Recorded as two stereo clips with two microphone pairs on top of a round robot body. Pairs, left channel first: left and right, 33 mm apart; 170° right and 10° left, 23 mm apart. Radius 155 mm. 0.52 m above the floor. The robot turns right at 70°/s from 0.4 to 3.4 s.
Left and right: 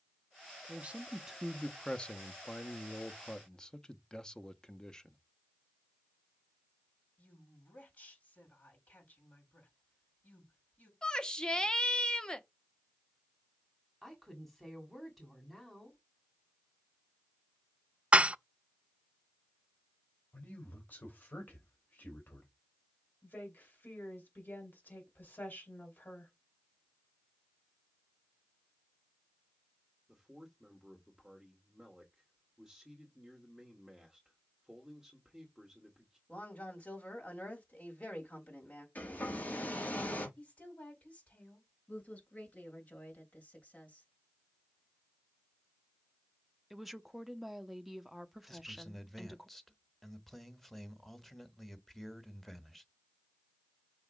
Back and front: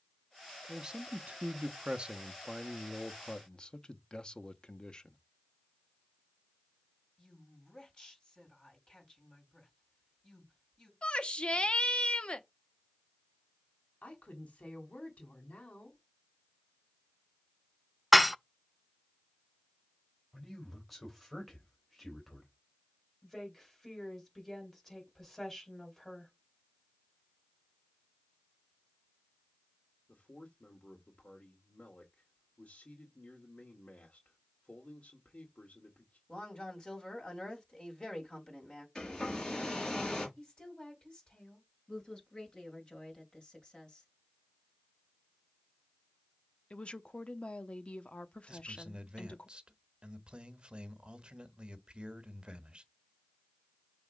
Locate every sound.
0.7 s a man speaking: 45° right, 1.0 m; by 5.2 s 145° left, 1.0 m
7.2 s a woman speaking: 130° left, 5.5 m
11.0 s a shout: 150° left, 1.3 m
14.0 s a woman speaking: 170° left, 2.5 m
18.1 s dishes clattering: 70° right, 0.5 m
20.3 s a man speaking: 105° left, 3 m
23.2 s a woman speaking: 110° left, 4 m
30.1 s a man speaking: 175° right, 2 m
36.3 s a man speaking: 135° left, 4 m
39.0 s a hair dryer: 130° left, 4.5 m
40.4 s a woman speaking: 130° left, 5 m
41.9 s a woman speaking: 130° left, 3 m
46.7 s a woman speaking: 175° left, 1.0 m
48.5 s a man speaking: 20° left, 1.3 m